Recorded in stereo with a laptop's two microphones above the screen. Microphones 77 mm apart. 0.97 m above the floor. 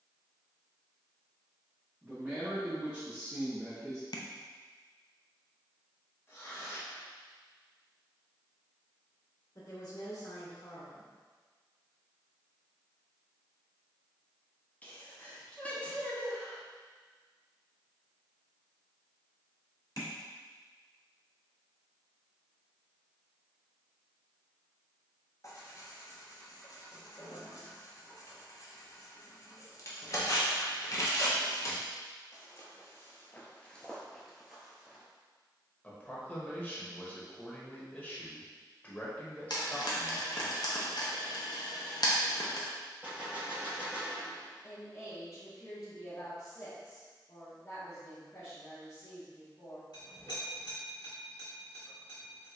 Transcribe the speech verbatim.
The manner in which the scene that his But there was no sign of Harlan. Matilda! A proclamation was accordingly issued directing that Scotland In age, he appeared to be about six, or that was the impression I received before.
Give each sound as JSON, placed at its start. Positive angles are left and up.
{"t": 2.0, "sound": "a man speaking", "side_deg": -20, "distance_m": 1.7}
{"t": 4.1, "sound": "tapping", "side_deg": 65, "distance_m": 0.5}
{"t": 6.3, "sound": "tearing paper", "side_deg": 35, "distance_m": 1.6}
{"t": 9.6, "sound": "a woman speaking", "side_deg": 50, "distance_m": 1.5}
{"t": 14.8, "sound": "a sneeze", "side_deg": 20, "distance_m": 1.2}
{"t": 20.0, "sound": "tapping", "side_deg": 50, "distance_m": 1.5}
{"t": 25.4, "sound": "tearing paper", "side_deg": 45, "distance_m": 0.9}
{"t": 32.3, "sound": "footsteps", "side_deg": 45, "distance_m": 1.2}
{"t": 35.8, "sound": "a man speaking", "side_deg": 20, "distance_m": 0.9}
{"t": 39.5, "sound": "frying", "side_deg": 60, "distance_m": 0.8}
{"t": 43.0, "sound": "a gunshot", "side_deg": -20, "distance_m": 1.3}
{"t": 44.6, "sound": "a woman speaking", "side_deg": 45, "distance_m": 1.0}
{"t": 49.9, "sound": "a clink", "side_deg": 65, "distance_m": 1.9}